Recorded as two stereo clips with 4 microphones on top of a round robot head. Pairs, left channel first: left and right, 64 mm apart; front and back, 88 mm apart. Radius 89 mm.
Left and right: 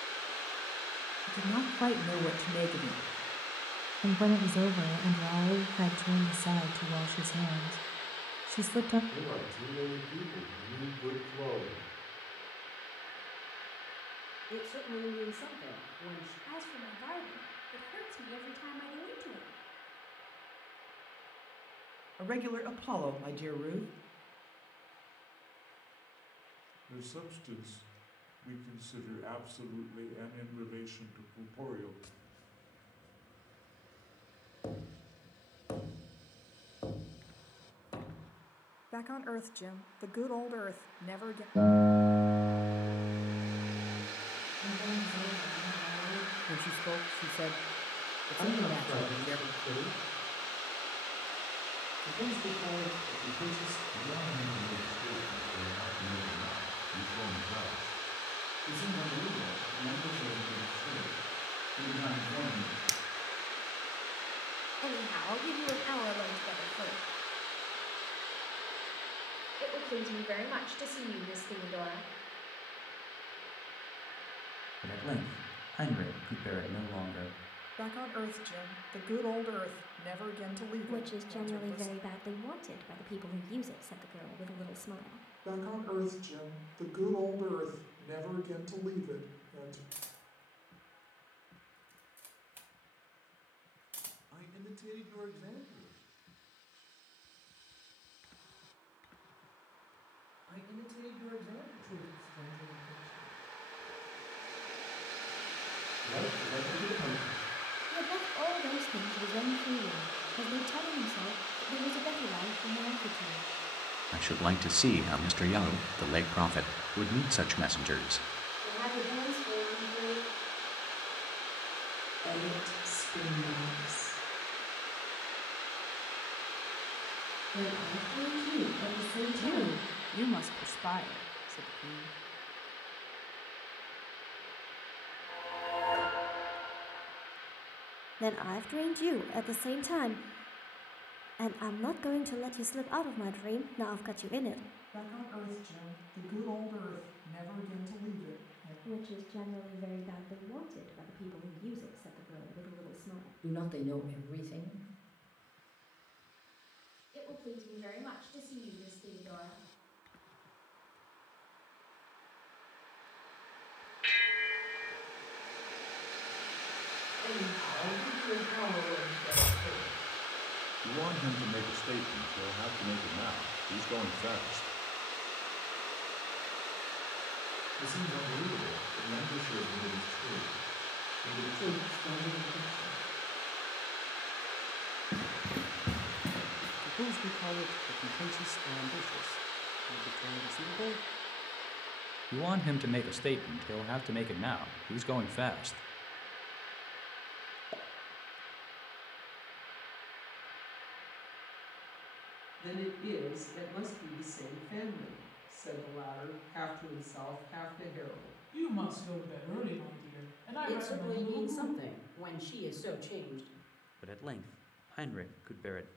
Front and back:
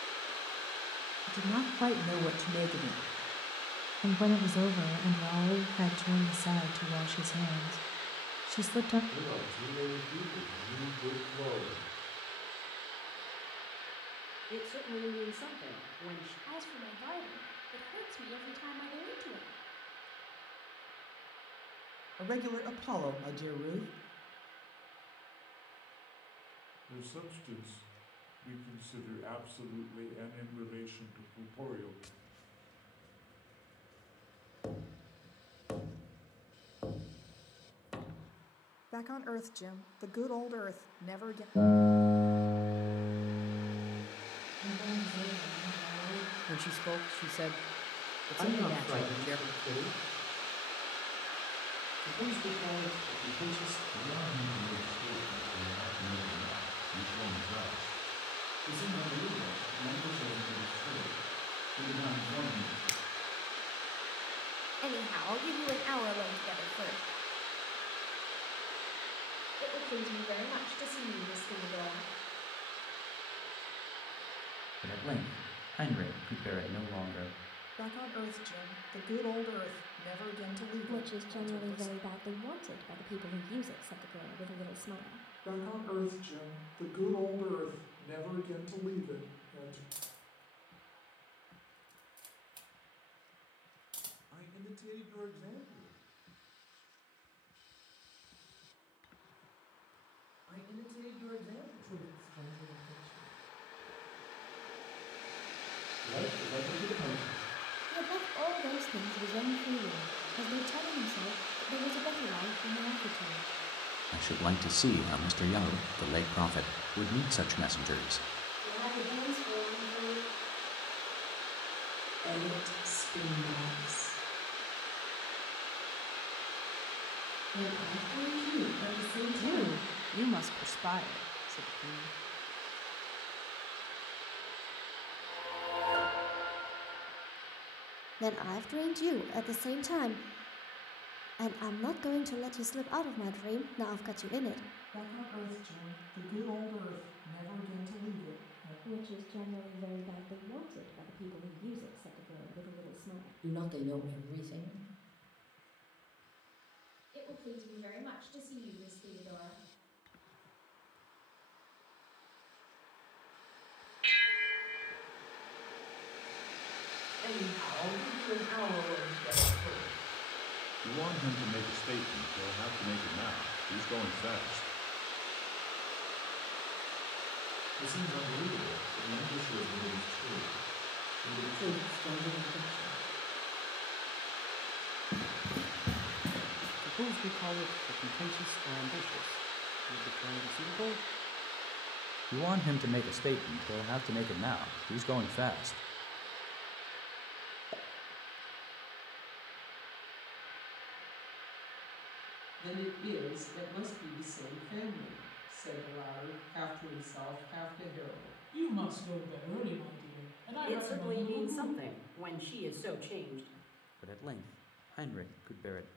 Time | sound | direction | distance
1.3 | a woman speaking | 135° left | 0.8 m
4.0 | a woman speaking | 95° right | 0.5 m
9.1 | a man speaking | 175° right | 2 m
14.5 | a woman speaking | 85° left | 1.1 m
16.5 | a woman speaking | 145° left | 1.8 m
22.2 | a man speaking | 145° right | 0.9 m
26.9 | a man speaking | 115° right | 1.4 m
32.0 | tapping | 95° left | 0.7 m
38.9 | a woman speaking | 45° left | 0.5 m
41.5 | a guitar | 120° right | 3 m
44.6 | a woman speaking | 105° right | 5.5 m
46.5 | a man speaking | 85° left | 0.6 m
48.4 | a man speaking | 110° left | 2.0 m
52.0 | a man speaking | 150° right | 2.5 m
53.9 | a man speaking | 175° left | 5 m
58.7 | a man speaking | 165° left | 2.5 m
62.9 | a finger snap | 75° right | 0.7 m
64.8 | a woman speaking | 115° left | 1.0 m
69.6 | a woman speaking | 50° right | 1.4 m
74.8 | a man speaking | 70° left | 1.3 m
77.8 | a woman speaking | 30° right | 1.0 m
80.9 | a woman speaking | 175° left | 0.9 m
85.5 | a woman speaking | 65° right | 1.8 m
89.9 | a camera shutter | 150° right | 1.4 m
94.3 | a man speaking | 125° right | 1.5 m
100.5 | a man speaking | 100° right | 3.5 m
101.8 | a woman speaking | straight behind | 5 m
106.0 | a man speaking | 135° right | 4 m
107.9 | a woman speaking | 165° right | 1.0 m
114.1 | a man speaking | 15° right | 0.6 m
118.6 | a woman speaking | 150° right | 3 m
122.2 | a woman speaking | 130° left | 3 m
127.5 | a woman speaking | 140° right | 4 m
129.4 | a woman speaking | 135° left | 0.6 m
135.3 | a whoosh | 165° left | 5.5 m
138.2 | a woman speaking | 40° left | 0.6 m
144.9 | a woman speaking | 175° left | 5 m
148.8 | a woman speaking | 175° left | 1.1 m
153.4 | a man speaking | 165° left | 1.9 m
157.1 | a woman speaking | 175° right | 3.5 m
164.0 | a bell | straight behind | 1.0 m
167.2 | a woman speaking | 130° left | 3.5 m
169.3 | chopping | 30° left | 0.7 m
170.8 | a man speaking | 80° right | 1.1 m
177.8 | a man speaking | 150° right | 2.5 m
181.5 | a woman speaking | 120° left | 1.7 m
185.1 | running footsteps | 110° right | 0.9 m
186.8 | a man speaking | 110° left | 0.6 m
192.3 | a man speaking | 170° right | 0.5 m
197.7 | a pop | 170° right | 0.9 m
202.6 | a woman speaking | 155° left | 5.5 m
208.5 | a woman speaking | 155° left | 5 m
210.7 | a woman speaking | 115° left | 2.5 m
214.0 | a man speaking | 15° left | 0.7 m